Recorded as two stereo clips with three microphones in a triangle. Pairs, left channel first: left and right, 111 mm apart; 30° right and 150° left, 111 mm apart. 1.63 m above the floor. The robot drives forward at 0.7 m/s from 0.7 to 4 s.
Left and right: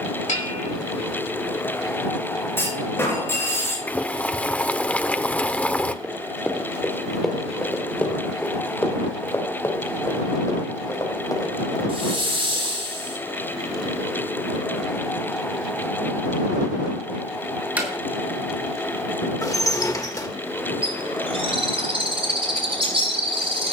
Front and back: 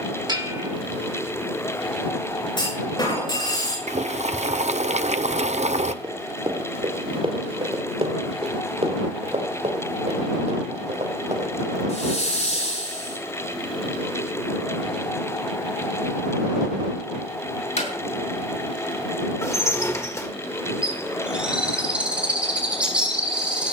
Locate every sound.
0.3 s a bell: 100° left, 1.7 m
2.6 s a clunk: 20° left, 7 m
3.9 s boiling: 165° left, 0.5 m; by 5.9 s 170° left, 0.6 m
6.0 s running footsteps: 165° right, 2.5 m; by 12.7 s 145° left, 5.5 m
11.9 s a hiss: 50° right, 8.5 m
17.8 s hammering: 15° right, 6.5 m
19.4 s dishes clattering: 30° left, 1.4 m
20.8 s a bird: 130° right, 8 m